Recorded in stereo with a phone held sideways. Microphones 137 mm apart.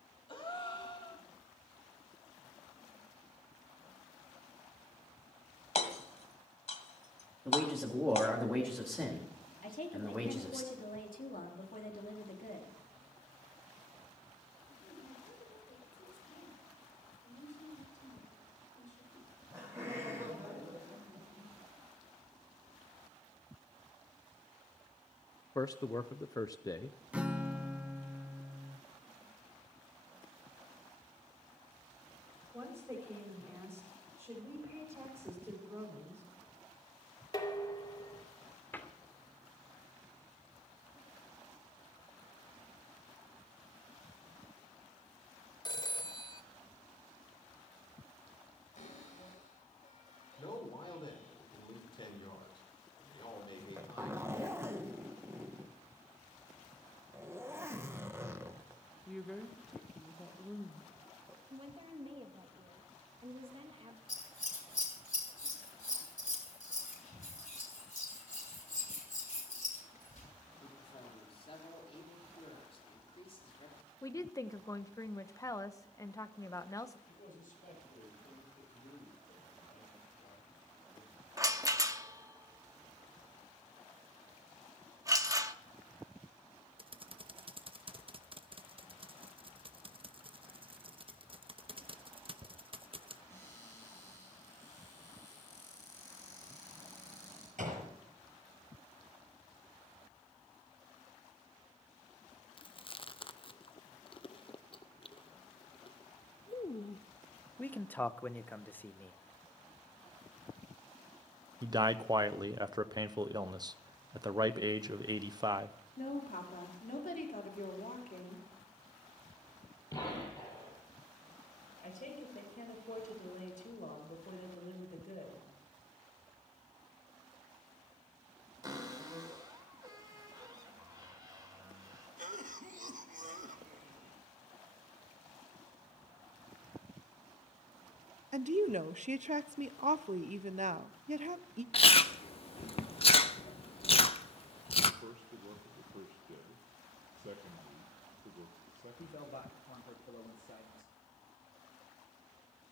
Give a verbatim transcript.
The wages of war are the wages of sin. I take it and the wages of sin. To delay too long before they deliver the good. First, the work of the first day. Once they came and asked, should we pay taxes to the Romans? No wild animal can live ten yards. They all may be high. You're very particular about the room. He went there in May of that year, and was then out. We did think of going to Greenwich Palace and talking about Nelson. We can talk when you come to see me. He died quietly after a painful illness at the ripe age of eighty-five. No, Papa. Nobody thought of your walking. I take it they can't afford to delay too long before they deliver the good. And do you know, she attracts me awfully even now. Yet how... E- First the work of the first day. Secondly, the work of the second day. He fell back upon her pillow in silence.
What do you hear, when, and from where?
0.3 s a gasp: 35° left (ahead or behind), 2 m
5.8 s hammering: 55° left (ahead or behind), 2 m
7.5 s a man speaking: 15° right (ahead or behind), 3 m
9.6 s a woman speaking: 90° left, 3 m
14.8 s a woman speaking: 65° left (ahead or behind), 6.5 m
19.1 s laughter: 20° right (ahead or behind), 9.5 m
25.6 s a man speaking: 25° left (ahead or behind), 0.6 m
27.1 s a guitar: 10° right (ahead or behind), 1.0 m
32.5 s a woman speaking: 20° right (ahead or behind), 4.5 m
37.3 s dishes clattering: 30° left (ahead or behind), 2.5 m
38.7 s a cupboard door: 15° left (ahead or behind), 2.5 m
45.6 s a phone ringing: 30° left (ahead or behind), 0.7 m
48.8 s a cupboard door: 65° left (ahead or behind), 4.5 m
50.4 s a man speaking: 35° left (ahead or behind), 5 m
53.6 s a zipper: 20° right (ahead or behind), 1.2 m
59.1 s a woman speaking: centre (ahead or behind), 1.6 m
61.5 s a woman speaking: 45° right (ahead or behind), 2.5 m
64.1 s scissors: 75° left (ahead or behind), 5 m
70.6 s a man speaking: 45° left (ahead or behind), 3.5 m
74.0 s a woman speaking: 25° left (ahead or behind), 1.0 m
77.1 s a man speaking: 85° left, 7 m
81.4 s a rattle: 25° right (ahead or behind), 0.9 m
86.8 s typing on a keyboard: 40° right (ahead or behind), 0.8 m
93.3 s a cupboard door: 15° left (ahead or behind), 8.5 m
97.6 s a gunshot: 70° right (ahead or behind), 6 m
102.6 s chewing: 40° left (ahead or behind), 0.6 m
107.6 s a man speaking: 15° left (ahead or behind), 0.8 m
111.6 s a man speaking: 30° right (ahead or behind), 0.7 m
116.0 s a woman speaking: 80° left, 3 m
119.9 s a gunshot: 25° left (ahead or behind), 9 m
121.8 s a woman speaking: 70° left (ahead or behind), 5.5 m
128.6 s a cupboard door: 25° right (ahead or behind), 2.5 m
132.2 s a cough: 70° right (ahead or behind), 1.6 m
138.3 s a woman speaking: 60° right (ahead or behind), 0.5 m
141.7 s chewing: 45° left (ahead or behind), 0.6 m
145.0 s a man speaking: 60° right (ahead or behind), 1.2 m
149.0 s a man speaking: 75° left (ahead or behind), 1.2 m